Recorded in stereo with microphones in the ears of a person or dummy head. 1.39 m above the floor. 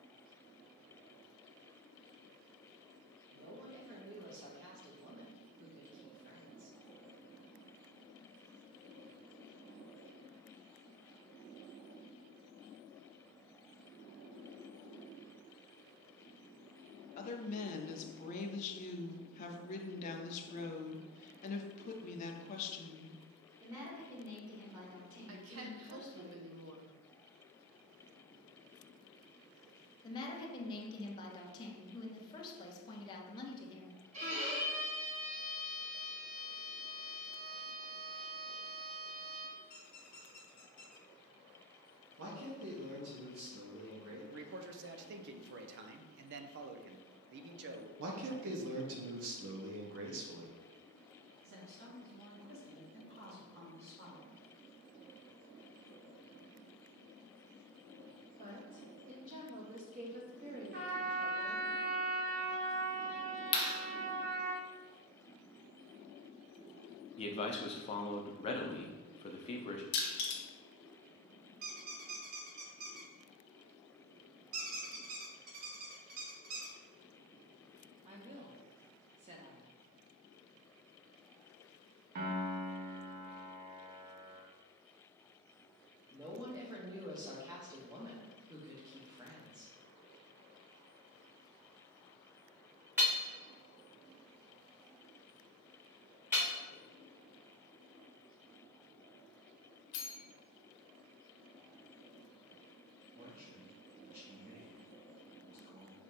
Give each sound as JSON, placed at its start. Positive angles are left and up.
{"t": 3.3, "sound": "a woman speaking", "side_deg": -70, "distance_m": 1.4}
{"t": 17.2, "sound": "a woman speaking", "side_deg": 40, "distance_m": 0.7}
{"t": 23.6, "sound": "a woman speaking", "side_deg": -20, "distance_m": 1.6}
{"t": 25.3, "sound": "a woman speaking", "side_deg": -80, "distance_m": 0.8}
{"t": 30.0, "sound": "a woman speaking", "side_deg": 20, "distance_m": 0.8}
{"t": 34.1, "sound": "a violin", "side_deg": -40, "distance_m": 1.3}
{"t": 39.7, "sound": "a squeak", "side_deg": 55, "distance_m": 0.9}
{"t": 42.2, "sound": "a man speaking", "side_deg": -75, "distance_m": 1.0}
{"t": 44.3, "sound": "a man speaking", "side_deg": -65, "distance_m": 0.5}
{"t": 48.0, "sound": "a man speaking", "side_deg": -70, "distance_m": 0.6}
{"t": 51.4, "sound": "a woman speaking", "side_deg": -60, "distance_m": 1.8}
{"t": 58.4, "sound": "a woman speaking", "side_deg": -35, "distance_m": 1.0}
{"t": 60.7, "sound": "a trumpet", "side_deg": -50, "distance_m": 1.0}
{"t": 63.5, "sound": "a clap", "side_deg": 25, "distance_m": 0.8}
{"t": 67.2, "sound": "a man speaking", "side_deg": 35, "distance_m": 0.5}
{"t": 69.9, "sound": "crushing", "side_deg": 60, "distance_m": 1.0}
{"t": 71.6, "sound": "a squeak", "side_deg": -50, "distance_m": 0.7}
{"t": 78.0, "sound": "a woman speaking", "side_deg": -30, "distance_m": 0.8}
{"t": 82.2, "sound": "a piano", "side_deg": -50, "distance_m": 0.8}
{"t": 86.1, "sound": "a woman speaking", "side_deg": -15, "distance_m": 0.9}
{"t": 93.0, "sound": "hammering", "side_deg": -10, "distance_m": 1.3}
{"t": 99.9, "sound": "a bell", "side_deg": 70, "distance_m": 1.1}
{"t": 103.1, "sound": "a man speaking", "side_deg": -45, "distance_m": 1.8}